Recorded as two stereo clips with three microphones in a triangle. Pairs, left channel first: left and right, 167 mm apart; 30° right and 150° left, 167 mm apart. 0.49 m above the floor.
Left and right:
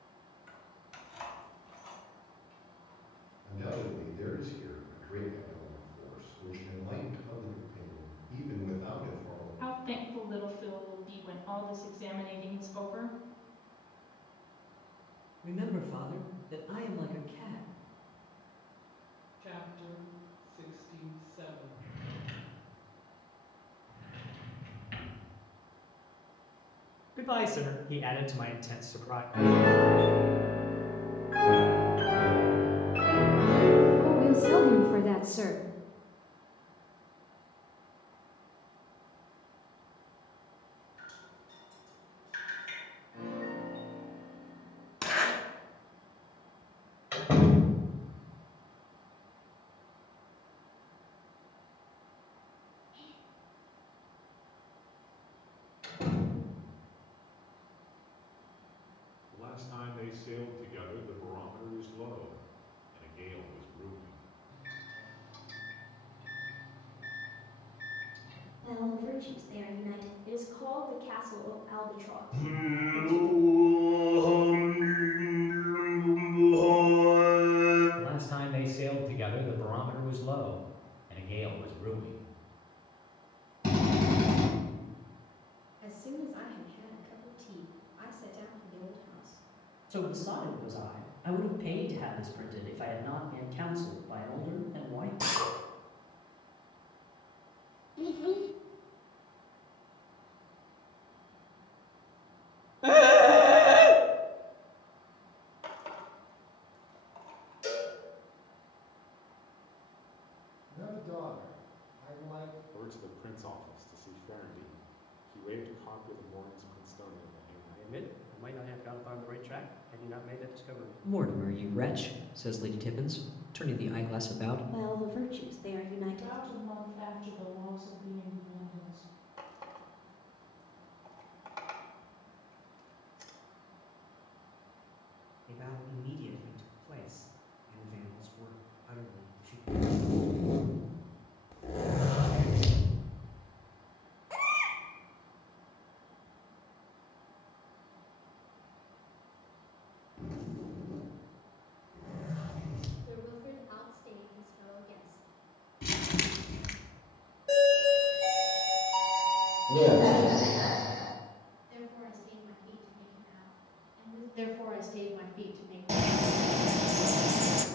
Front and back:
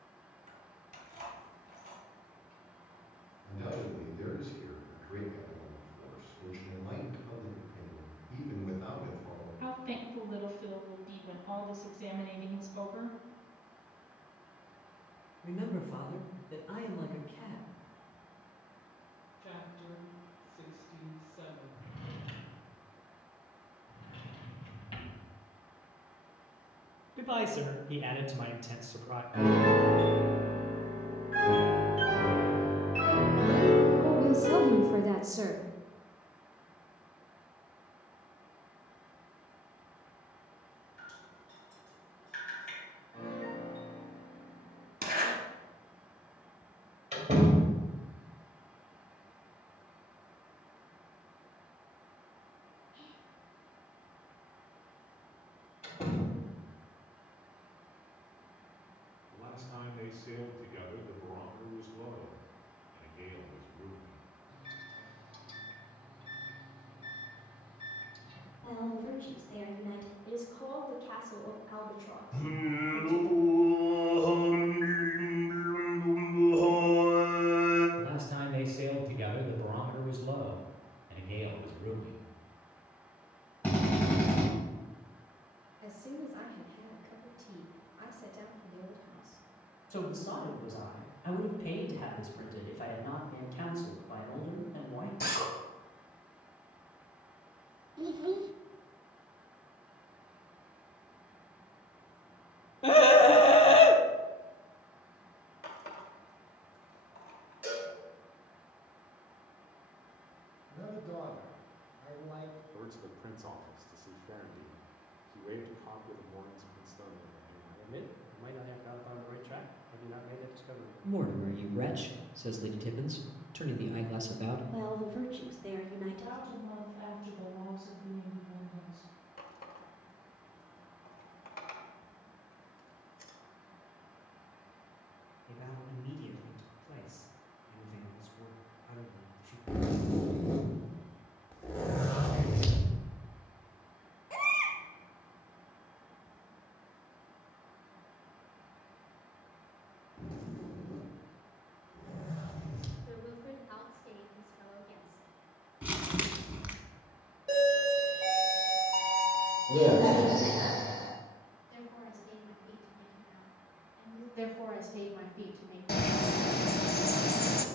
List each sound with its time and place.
0.5 s keys jangling: 170° right, 1.2 m; by 3.9 s straight behind, 5.5 m
3.4 s a man speaking: 125° right, 4 m
9.6 s a woman speaking: 175° left, 3 m
15.4 s a man speaking: 110° right, 1.4 m
19.4 s a woman speaking: 65° right, 1.8 m
21.7 s a drawer: 90° right, 2 m
27.2 s a man speaking: 150° left, 1.1 m
29.3 s a piano: 170° right, 2.5 m
34.0 s a woman speaking: 150° left, 0.7 m
41.0 s dripping: 115° right, 4 m
43.1 s a piano: 95° right, 1.8 m
45.0 s a zipper: 175° left, 1.4 m
47.1 s a door slam: 165° right, 2.0 m
52.9 s whispering: 175° right, 4 m
55.8 s a door slam: 80° right, 3 m
59.3 s a man speaking: 140° right, 3.5 m
64.5 s a microwave: 165° right, 1.1 m
68.6 s a woman speaking: 65° right, 3 m
70.2 s a woman speaking: 90° right, 2.5 m
72.3 s singing: 45° left, 1.4 m
78.0 s a man speaking: 165° left, 1.6 m
83.6 s a drill: 110° right, 3.5 m
85.8 s a woman speaking: 145° right, 2.5 m
89.9 s a woman speaking: 60° right, 3 m
95.2 s a drill: 45° right, 1.7 m
98.0 s a child speaking: 115° left, 0.5 m
102.8 s a scream: 45° right, 0.8 m
105.6 s a running tap: 35° right, 1.6 m
107.6 s a cowbell: 130° right, 3 m
110.7 s a man speaking: 120° right, 3 m
112.7 s a man speaking: 105° left, 0.9 m
117.7 s a man speaking: 175° left, 0.9 m
121.0 s a man speaking: 175° left, 1.0 m
124.7 s a woman speaking: 70° left, 0.9 m
126.1 s a woman speaking: 145° right, 3 m
129.4 s a running tap: 25° right, 1.0 m
135.5 s a man speaking: 50° right, 1.2 m
139.7 s a zipper: 45° left, 1.1 m
144.3 s a baby crying: 20° right, 1.1 m
150.2 s a zipper: 10° left, 1.2 m
153.1 s a woman speaking: 25° left, 1.4 m
155.8 s crumpling: 70° left, 0.6 m
157.5 s a doorbell: 150° right, 2.5 m
161.7 s a woman speaking: 100° right, 3 m
164.3 s a woman speaking: 135° right, 2.5 m
165.9 s a bird: 40° right, 0.6 m